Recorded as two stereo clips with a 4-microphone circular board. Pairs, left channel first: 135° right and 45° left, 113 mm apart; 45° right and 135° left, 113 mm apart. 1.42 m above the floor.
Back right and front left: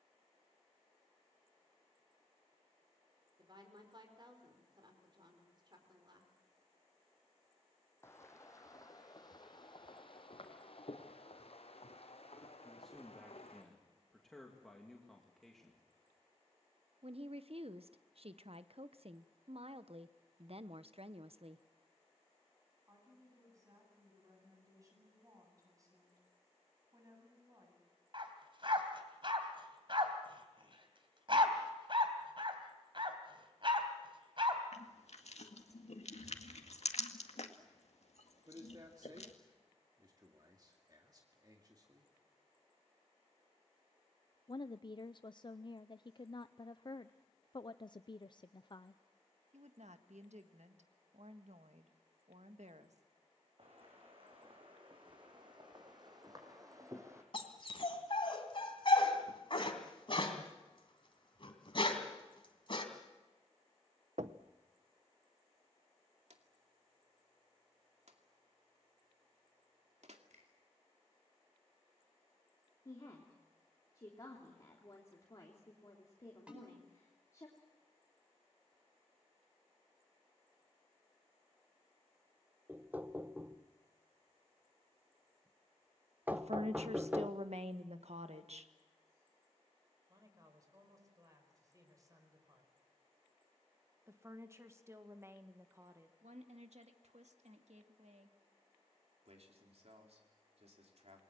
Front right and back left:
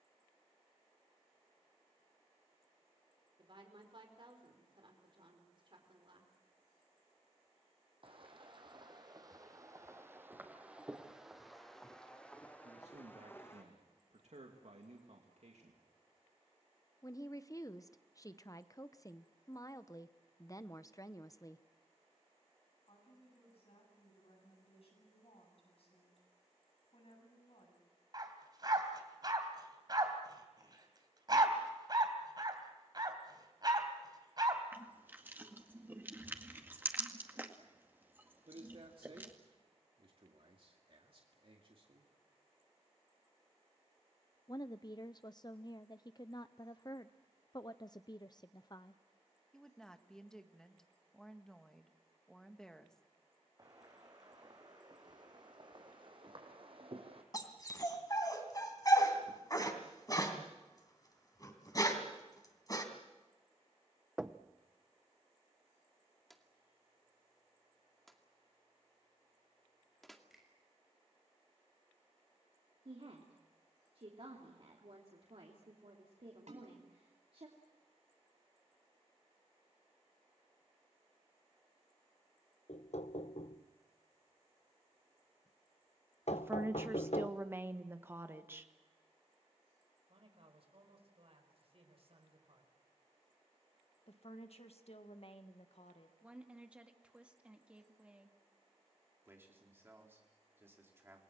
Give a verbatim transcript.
Divide my five thousand, said Uncle John with his chuckling laugh. And soon back again, perturbed by a new complication. When he refused, she tried coaxing, mildly, then more strenuously. I'll give you exactly the recommendation you want, you said. Whenever you like. But is that safe? Mister Weiss asked anxiously. One of the beaters was so near that he could not but have heard. But what does a beater signify? He would not be indignant, or annoyed, or embarrassed. He had. She thought he had once or twice before this fatal morning. Just furniture still remained in the cottage. Monica was almost glad to see her son depart. The furniture still remained in the cottage. One energetic twist and it gave way. Glaciers themselves, just as trapped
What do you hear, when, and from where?
3.4 s a woman speaking: 95° left, 5 m
8.0 s footsteps: 160° left, 3 m; by 13.6 s 110° right, 3.5 m
12.6 s a man speaking: 140° left, 2.5 m
17.0 s a woman speaking: 15° left, 0.8 m
22.9 s a woman speaking: 15° right, 8.5 m
28.1 s a dog barking: 85° left, 3 m
34.7 s crushing: 155° right, 2 m
38.5 s a man speaking: 100° left, 2 m
44.5 s a woman speaking: 90° right, 0.5 m
49.5 s a woman speaking: 40° left, 1.6 m
53.6 s footsteps: 80° left, 6 m; by 57.2 s 110° left, 3.5 m
57.3 s a dog barking: 100° right, 3 m
64.2 s knocking: 50° left, 0.9 m
66.3 s a drawer: 45° left, 2 m
70.3 s a finger snap: 45° left, 6.5 m
72.8 s a woman speaking: 165° left, 3 m
76.5 s a snare drum: 125° left, 9 m
82.7 s knocking: 30° right, 0.8 m
86.3 s a woman speaking: 65° left, 1.5 m
90.1 s a man speaking: 105° left, 5 m
94.1 s a woman speaking: 20° right, 1.8 m
96.2 s a woman speaking: 55° left, 2.0 m
99.2 s a man speaking: 65° left, 4.5 m